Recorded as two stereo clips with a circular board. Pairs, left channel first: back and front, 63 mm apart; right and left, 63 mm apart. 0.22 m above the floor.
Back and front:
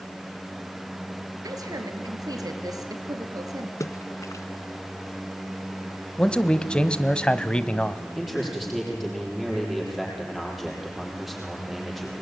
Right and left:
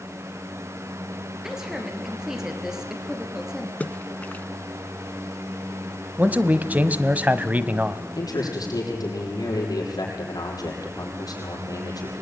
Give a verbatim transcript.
As Herman completed this equivocal sentence. Once a week, Jane's nurse had her evening off. Interest is taken to mean merely the effect of an object upon personal advantage.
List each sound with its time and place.
1.4 s a woman speaking: 10° left, 4 m
3.8 s a splash: 155° right, 0.8 m
6.2 s a man speaking: 120° left, 1.0 m
8.2 s a man speaking: 90° right, 7 m